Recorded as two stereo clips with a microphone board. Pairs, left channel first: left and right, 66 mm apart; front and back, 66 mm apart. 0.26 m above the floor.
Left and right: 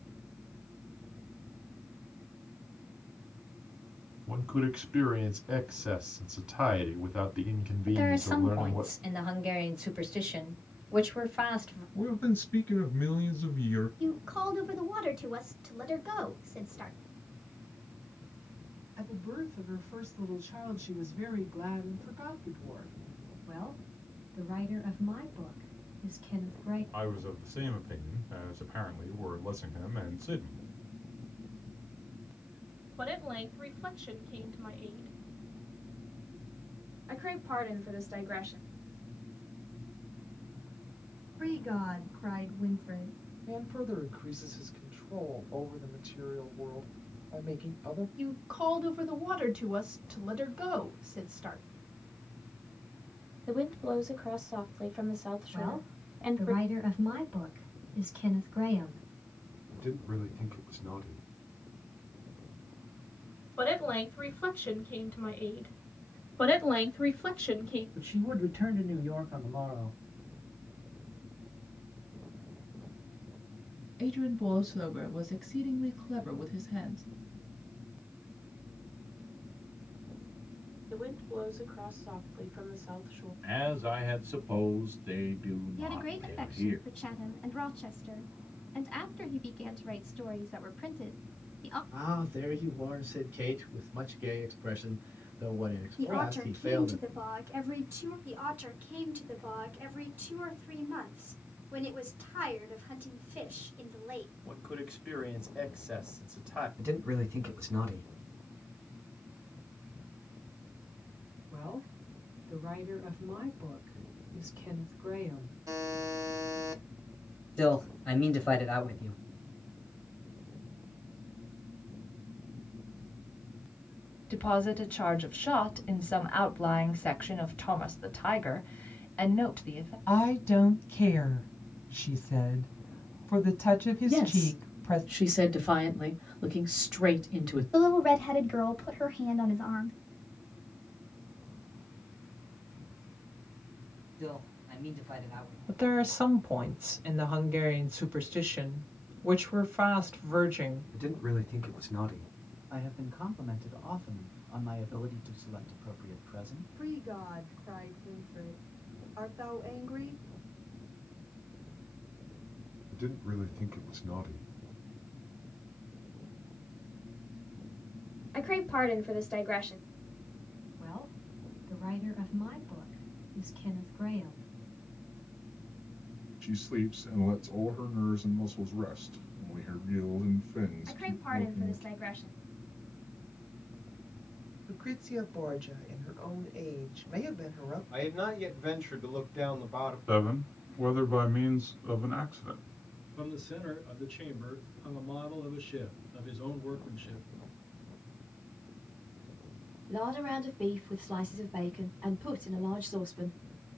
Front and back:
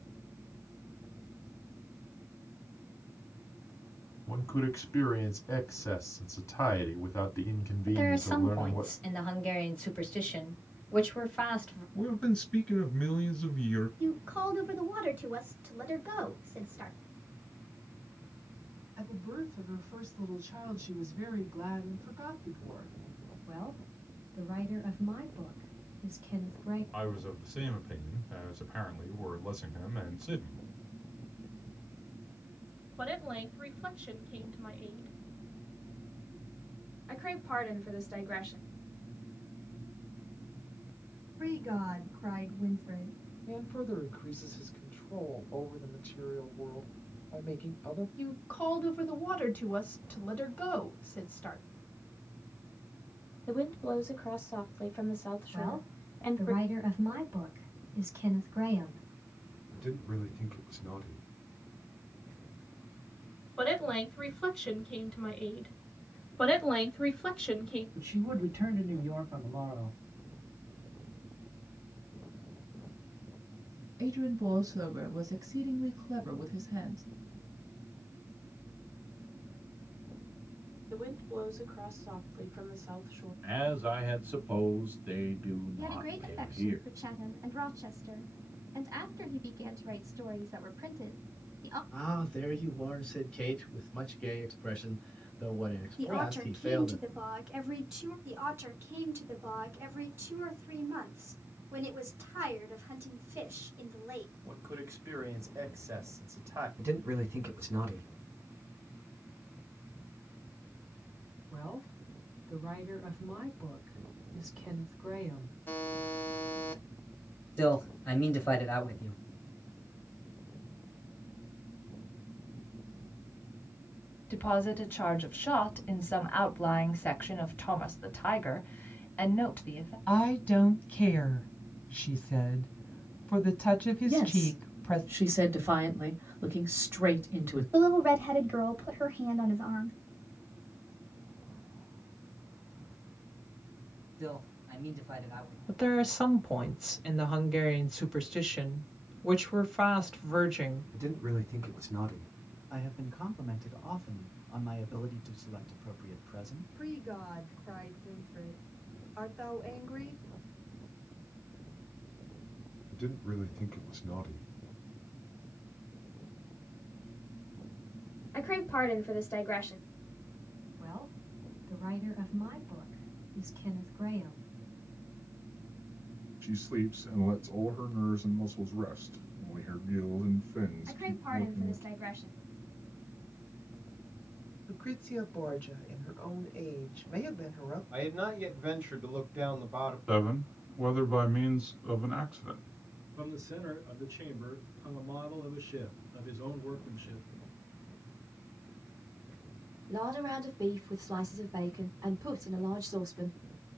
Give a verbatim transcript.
One could experience excess and satiety without the inconvenience of learning what... There are some points in the Hungarian superstition which were fast... We've been speaking of millions of years. You called over the water to us to let her go, said Stark. At the birth of her first little child, she was very glad and forgot the dwarf. Well, the writer of my book is Kenneth Wright. I was of the same opinion, as apparently were Lessingham and Sidney. But at length reflection came to my aid. I crave pardon for this digression. Free God, cried Winfred. Man further increases his control over the material world by making other... You called over the water to us to let her go, said Stark. The wind blows across softly from the south shore. Well, and the writer of my book is Kenneth Graham. I didn't really think it was naughty. But at length reflection came to my aid. But at length reflection came... But she would return to New York on the morrow. Adrian Bolsover was exceedingly clever with his hands. The wind blows across softly from the south shore. As I had supposed, they do he not He had a great affection here. for Chatham and Rochester, and after he began to write stories that were printed, the Ah, there you are, said Kate, with much gay expression, though what it expressed he failed to the bog every two. The otter came to the bog every two or three months, when it was tired of hunting fish in the lake. One could experience excess and satiety. I didn't really think it was naughty. Well, the writer of my book is Kenneth Graham. Still, I mean to fight it out with you. Deposit a charge of shot in some outlying section of Thomas the Tiger, and note the effect. I don't care, she said, for the touch of his yes, cheek pressed... she said defiantly, looking straight into it. The little red-headed girl put her hand on his arm. Still, I mean to fight it out. But there are some points in the Hungarian superstition which were fast verging. I didn't really think it was naughty. I have been complimented often on my ability to select appropriate presents. Free God, cried Winfred. Art thou angry? I didn't really think it was naughty. I crave pardon for this digression. Well, the writer of my book is Kenneth Graham. She sleeps and lets all her nerves and muscles rest. Only her gills and fins. I crave pardon for this digression. Lucrezia Borgia, in her own age, may have been heroic. I had not yet ventured to look down the bottom. Seven, whether by means of an accident. From the center of the chamber hung a model of a ship, of his own workmanship. Lard a round of beef with slices of bacon and put in a large saucepan.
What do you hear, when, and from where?
4.3 s a man speaking: 20° right, 1.3 m
7.9 s a woman speaking: 45° right, 1.5 m
11.9 s a man speaking: 65° left, 1.4 m
14.0 s a woman speaking: 160° right, 1.5 m
19.0 s a woman speaking: 125° right, 1.6 m
23.5 s a woman speaking: 140° right, 1.6 m
26.9 s a man speaking: 100° right, 1.3 m
33.0 s a woman speaking: 140° right, 0.9 m
37.1 s a woman speaking: 105° right, 1.3 m
41.4 s a woman speaking: 150° right, 1.6 m
43.5 s a woman speaking: 35° right, 1.1 m
48.2 s a woman speaking: 35° right, 1.0 m
53.5 s a woman speaking: 25° right, 1.2 m
55.5 s a woman speaking: 150° right, 1.6 m
59.7 s a man speaking: 100° right, 1.7 m
63.6 s a woman speaking: 75° left, 1.3 m
66.4 s a woman speaking: 50° left, 0.9 m
68.0 s a man speaking: 130° right, 1.5 m
74.0 s a woman speaking: 175° right, 1.9 m
80.9 s a woman speaking: 140° right, 1.9 m
83.4 s a man speaking: 125° right, 1.3 m
85.8 s a woman speaking: 175° right, 1.5 m
91.9 s a man speaking: 65° right, 1.3 m
96.0 s a woman speaking: 100° right, 1.2 m
98.2 s a woman speaking: 140° right, 2.0 m
104.5 s a man speaking: 165° right, 1.5 m
106.8 s a man speaking: 130° right, 2 m
111.5 s a woman speaking: 100° right, 1.5 m
115.7 s a buzzer: 60° right, 0.7 m
117.6 s a man speaking: 25° left, 1.2 m
124.3 s a woman speaking: 40° left, 1.1 m
130.1 s a woman speaking: 55° left, 1.2 m
134.1 s a woman speaking: 165° right, 1.7 m
137.7 s a woman speaking: 170° right, 1.6 m
144.2 s a man speaking: 145° right, 2.0 m
145.7 s a woman speaking: 95° right, 1.0 m
150.9 s a man speaking: 140° right, 2 m
152.7 s a man speaking: 95° right, 1.1 m
156.8 s a woman speaking: 95° right, 1.3 m
162.9 s a man speaking: 80° right, 1.2 m
168.3 s a woman speaking: 15° left, 1.0 m
170.8 s a woman speaking: 150° right, 1.7 m
176.4 s a man speaking: 165° right, 1.3 m
180.9 s a woman speaking: 165° left, 1.3 m
184.7 s a woman speaking: 25° right, 1.1 m
187.9 s a man speaking: 160° right, 0.9 m
190.1 s a man speaking: 120° right, 1.4 m
193.2 s a man speaking: straight behind, 1.9 m
199.9 s a woman speaking: 145° right, 1.6 m